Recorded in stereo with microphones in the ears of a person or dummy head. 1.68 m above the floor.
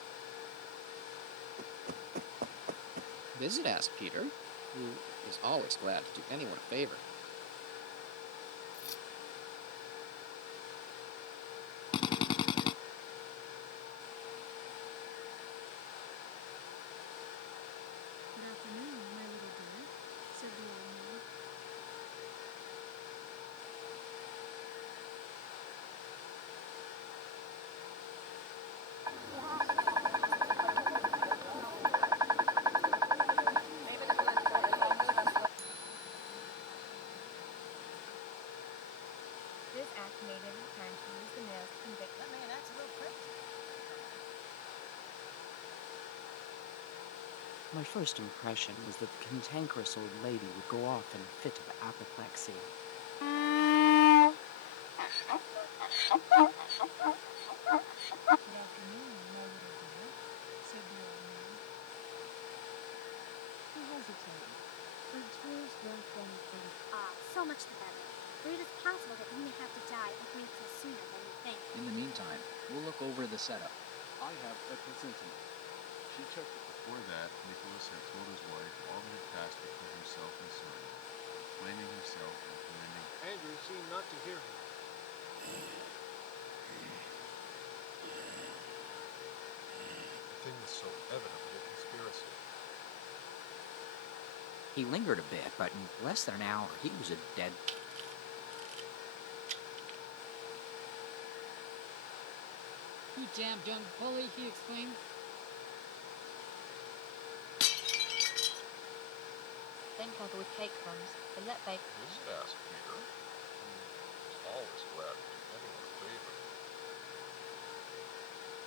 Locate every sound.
1.6 s running footsteps: 50° right (ahead or behind)
3.3 s a man speaking: 45° right (ahead or behind)
8.7 s keys jangling: 15° left (ahead or behind)
11.9 s a drill: 25° left (ahead or behind)
18.4 s a woman speaking: 60° right (ahead or behind)
29.1 s tapping: 20° right (ahead or behind)
35.6 s a chime: 25° right (ahead or behind)
39.7 s a woman speaking: 10° left (ahead or behind)
42.2 s a man speaking: 80° left
47.7 s a woman speaking: 55° left (ahead or behind)
53.2 s a shout: 60° left (ahead or behind)
58.5 s a woman speaking: 40° right (ahead or behind)
63.8 s a woman speaking: 75° left (ahead or behind)
66.9 s a woman speaking: 85° left
71.7 s a man speaking: 25° right (ahead or behind)
74.2 s a man speaking: 25° left (ahead or behind)
76.7 s a man speaking: 85° left
83.2 s a man speaking: 10° left (ahead or behind)
85.4 s a gasp: 45° right (ahead or behind)
90.3 s a man speaking: 75° left (ahead or behind)
94.8 s a man speaking: 75° left (ahead or behind)
97.7 s a camera shutter: 45° right (ahead or behind)
103.2 s a man speaking: 50° right (ahead or behind)
107.6 s dishes clattering: 65° left (ahead or behind)
110.0 s a woman speaking: centre (ahead or behind)
111.9 s a man speaking: centre (ahead or behind)